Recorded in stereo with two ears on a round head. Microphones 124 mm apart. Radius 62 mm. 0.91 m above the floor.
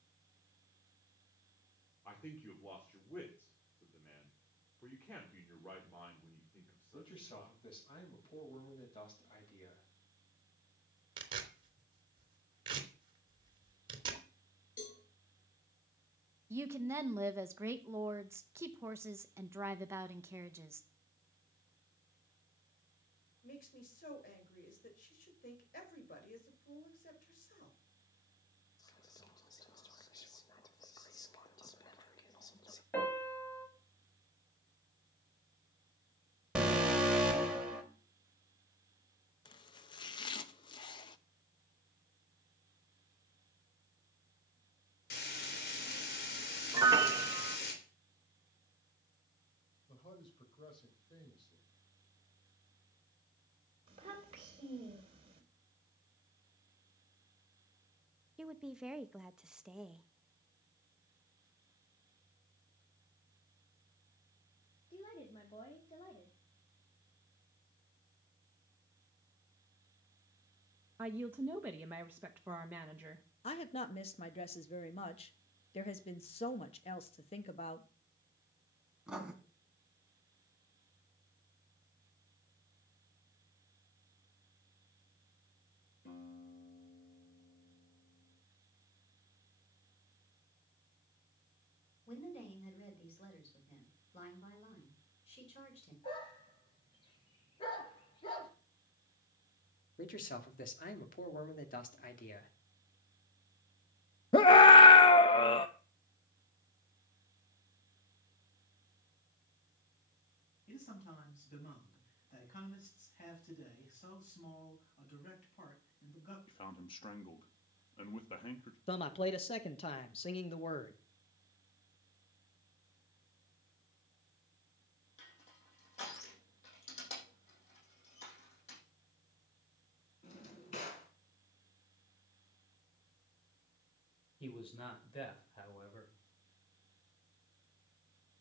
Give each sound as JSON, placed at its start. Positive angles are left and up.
{"t": 2.0, "sound": "a man speaking", "side_deg": 15, "distance_m": 3.0}
{"t": 6.9, "sound": "a man speaking", "side_deg": 40, "distance_m": 6.0}
{"t": 11.2, "sound": "tearing paper", "side_deg": -35, "distance_m": 3.5}
{"t": 14.8, "sound": "a cowbell", "side_deg": 65, "distance_m": 6.0}
{"t": 16.5, "sound": "a woman speaking", "side_deg": -20, "distance_m": 0.9}
{"t": 23.4, "sound": "a woman speaking", "side_deg": 70, "distance_m": 4.0}
{"t": 28.8, "sound": "whispering", "side_deg": 30, "distance_m": 0.6}
{"t": 32.9, "sound": "a piano", "side_deg": 15, "distance_m": 4.5}
{"t": 36.5, "sound": "an alarm", "side_deg": -5, "distance_m": 3.5}
{"t": 39.5, "sound": "chopping", "side_deg": 30, "distance_m": 0.6}
{"t": 45.1, "sound": "frying", "side_deg": 75, "distance_m": 3.5}
{"t": 46.7, "sound": "a piano", "side_deg": -30, "distance_m": 0.8}
{"t": 49.9, "sound": "a man speaking", "side_deg": 40, "distance_m": 4.0}
{"t": 53.9, "sound": "a child speaking", "side_deg": -40, "distance_m": 3.0}
{"t": 58.4, "sound": "a woman speaking", "side_deg": -5, "distance_m": 0.8}
{"t": 64.9, "sound": "a woman speaking", "side_deg": 40, "distance_m": 2.5}
{"t": 71.0, "sound": "a woman speaking", "side_deg": -15, "distance_m": 1.0}
{"t": 73.4, "sound": "a woman speaking", "side_deg": 45, "distance_m": 1.1}
{"t": 79.1, "sound": "writing", "side_deg": -5, "distance_m": 2.0}
{"t": 86.0, "sound": "a guitar", "side_deg": 70, "distance_m": 8.5}
{"t": 92.1, "sound": "a woman speaking", "side_deg": 45, "distance_m": 4.0}
{"t": 96.0, "sound": "a dog barking", "side_deg": 40, "distance_m": 3.5}
{"t": 100.0, "sound": "a man speaking", "side_deg": 70, "distance_m": 1.8}
{"t": 104.3, "sound": "a scream", "side_deg": 35, "distance_m": 0.6}
{"t": 110.7, "sound": "a man speaking", "side_deg": 60, "distance_m": 7.5}
{"t": 116.5, "sound": "a man speaking", "side_deg": 35, "distance_m": 1.4}
{"t": 118.9, "sound": "a man speaking", "side_deg": 40, "distance_m": 0.9}
{"t": 125.2, "sound": "crushing", "side_deg": 50, "distance_m": 7.0}
{"t": 130.2, "sound": "a drawer", "side_deg": 50, "distance_m": 2.5}
{"t": 134.4, "sound": "a man speaking", "side_deg": 45, "distance_m": 5.0}